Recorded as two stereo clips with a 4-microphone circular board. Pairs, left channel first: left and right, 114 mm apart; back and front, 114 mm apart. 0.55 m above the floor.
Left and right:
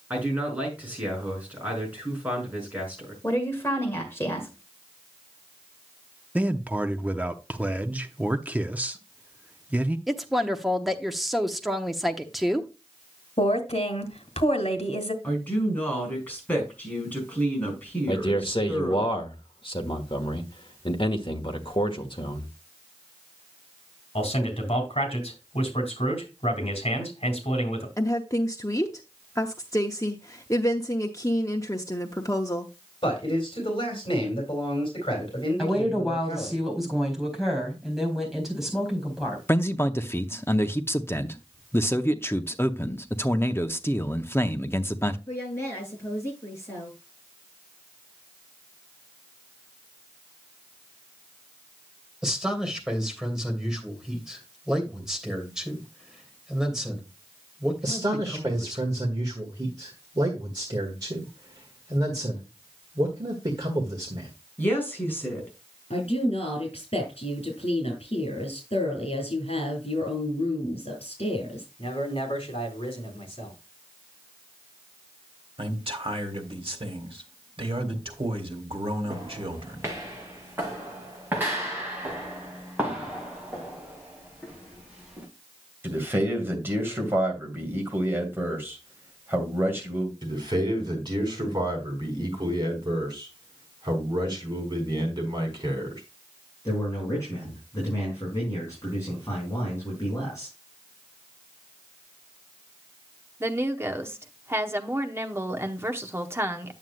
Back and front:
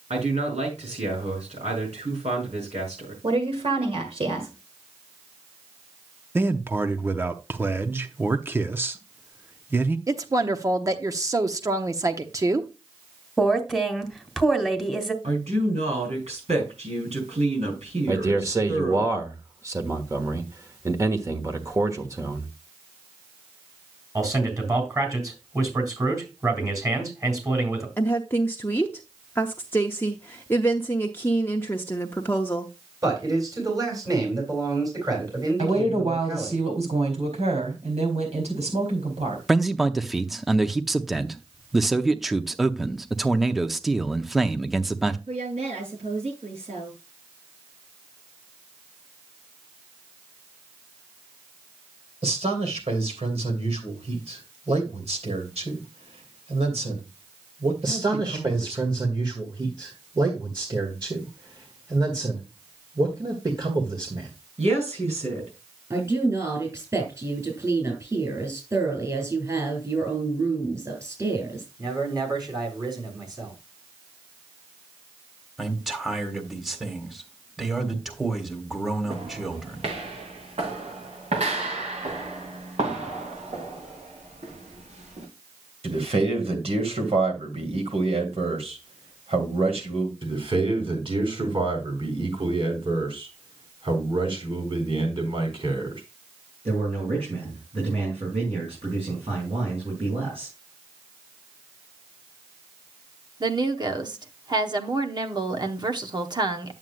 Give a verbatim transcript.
I do not like to see our host either too fond of his guest or... What are you frowning at, she asked. They had parted without pledge or kiss, yet he... It's wonderful that you're so strongly psychic, too. Poor thing. Poor lady is a... I do not expect you to clean up here. I dare say sir. You are, said Montgomery, in anything but a cordial tone. I'll send it to Bob Cratchit's, whispered Scrooge, rubbing his hands and splitting with them. And have things to eat? Asked Stacy, evincing a keen interest in the proposal. But it is to the last name that belongs the credit of indicating... I waited a while to see what was going to occur, and then went into the smoking compartment. Frenzied by defeat and their heaps of dead, the Soviet troops opened a tornado of steel and flame against the battle. For young men, I suppose, equally so. Astonished by his friend's unusual heat, Lightwood stared too, and then said, "What?" Astonished by his friend's unusual heat, Lightwood stared too, and then said, "What can have become of this man?" Yes, he said. I do not expect you to clean up here as thoroughly as you have your own rooms upstairs. Never, never should I have risen of myself. I'm tired of these things. They are the toys of grown-up children. Should the fate of the dear survivor be equally adverse, how wretched will the fate of the dear survivor be equally adverse, how wretched will be the end of my cares. There were no rich men. The demand for vineyards producing fine wines would be less. The new ghost has a more nimble and versatile tongue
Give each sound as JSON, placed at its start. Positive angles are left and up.
{"t": 0.1, "sound": "a man speaking", "azimuth_deg": -15, "distance_m": 5.0}
{"t": 3.2, "sound": "a woman speaking", "azimuth_deg": 25, "distance_m": 1.9}
{"t": 6.3, "sound": "a man speaking", "azimuth_deg": -35, "distance_m": 0.7}
{"t": 10.1, "sound": "a woman speaking", "azimuth_deg": 0, "distance_m": 0.9}
{"t": 13.4, "sound": "a woman speaking", "azimuth_deg": 85, "distance_m": 1.8}
{"t": 15.2, "sound": "a woman speaking", "azimuth_deg": 15, "distance_m": 5.0}
{"t": 18.1, "sound": "a man speaking", "azimuth_deg": 60, "distance_m": 1.4}
{"t": 24.1, "sound": "a man speaking", "azimuth_deg": 60, "distance_m": 3.5}
{"t": 28.0, "sound": "a woman speaking", "azimuth_deg": 125, "distance_m": 0.7}
{"t": 33.0, "sound": "a man speaking", "azimuth_deg": 55, "distance_m": 3.5}
{"t": 35.6, "sound": "a woman speaking", "azimuth_deg": -5, "distance_m": 4.5}
{"t": 39.5, "sound": "a man speaking", "azimuth_deg": 90, "distance_m": 0.6}
{"t": 45.3, "sound": "a woman speaking", "azimuth_deg": 25, "distance_m": 8.0}
{"t": 52.2, "sound": "a man speaking", "azimuth_deg": -5, "distance_m": 3.0}
{"t": 57.8, "sound": "a man speaking", "azimuth_deg": -40, "distance_m": 1.6}
{"t": 64.6, "sound": "a woman speaking", "azimuth_deg": 20, "distance_m": 5.0}
{"t": 65.9, "sound": "a woman speaking", "azimuth_deg": 65, "distance_m": 6.0}
{"t": 71.8, "sound": "a man speaking", "azimuth_deg": 50, "distance_m": 3.5}
{"t": 75.6, "sound": "a man speaking", "azimuth_deg": -85, "distance_m": 1.7}
{"t": 79.1, "sound": "footsteps", "azimuth_deg": -30, "distance_m": 3.0}
{"t": 85.8, "sound": "a man speaking", "azimuth_deg": -20, "distance_m": 2.5}
{"t": 90.2, "sound": "a man speaking", "azimuth_deg": -40, "distance_m": 4.0}
{"t": 96.7, "sound": "a man speaking", "azimuth_deg": 25, "distance_m": 5.0}
{"t": 103.4, "sound": "a woman speaking", "azimuth_deg": -30, "distance_m": 0.8}